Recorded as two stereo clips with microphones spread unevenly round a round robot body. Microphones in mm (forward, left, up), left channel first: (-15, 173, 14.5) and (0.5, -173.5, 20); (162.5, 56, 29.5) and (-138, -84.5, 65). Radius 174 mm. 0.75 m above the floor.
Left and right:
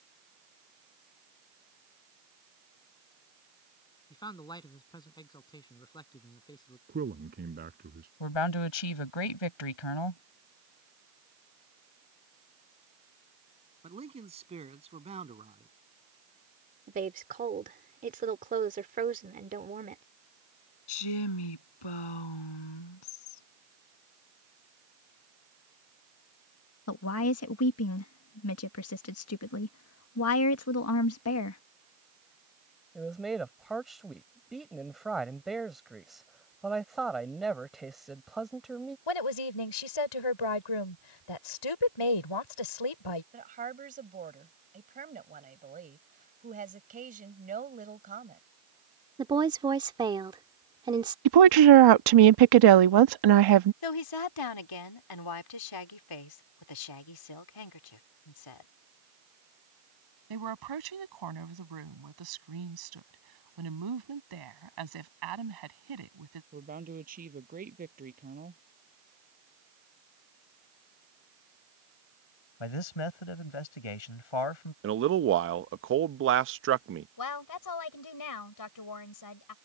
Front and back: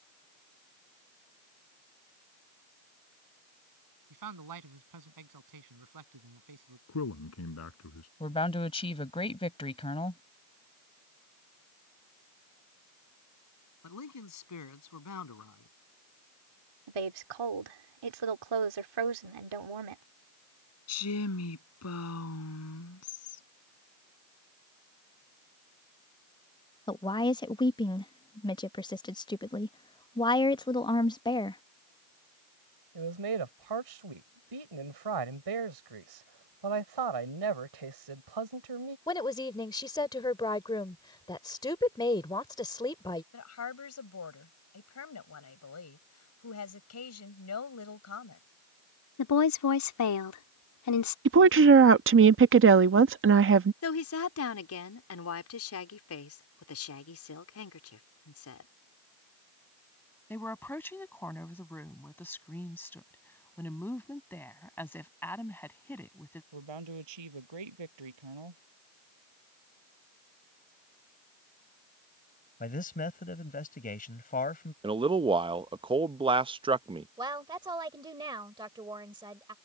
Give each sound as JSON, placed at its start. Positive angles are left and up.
{"t": 4.1, "sound": "a man speaking", "azimuth_deg": 170}
{"t": 6.9, "sound": "a man speaking", "azimuth_deg": -20}
{"t": 8.2, "sound": "a woman speaking", "azimuth_deg": 100}
{"t": 13.8, "sound": "a man speaking", "azimuth_deg": -15}
{"t": 16.9, "sound": "a woman speaking", "azimuth_deg": -155}
{"t": 20.9, "sound": "a woman speaking", "azimuth_deg": 70}
{"t": 26.9, "sound": "a woman speaking", "azimuth_deg": 90}
{"t": 33.0, "sound": "a man speaking", "azimuth_deg": -175}
{"t": 39.1, "sound": "a woman speaking", "azimuth_deg": 105}
{"t": 43.3, "sound": "a woman speaking", "azimuth_deg": -20}
{"t": 49.2, "sound": "a woman speaking", "azimuth_deg": -10}
{"t": 51.2, "sound": "a woman speaking", "azimuth_deg": -100}
{"t": 53.8, "sound": "a woman speaking", "azimuth_deg": 70}
{"t": 60.3, "sound": "a woman speaking", "azimuth_deg": -60}
{"t": 66.5, "sound": "a woman speaking", "azimuth_deg": -155}
{"t": 72.6, "sound": "a man speaking", "azimuth_deg": 95}
{"t": 74.8, "sound": "a man speaking", "azimuth_deg": -80}
{"t": 77.2, "sound": "a woman speaking", "azimuth_deg": 125}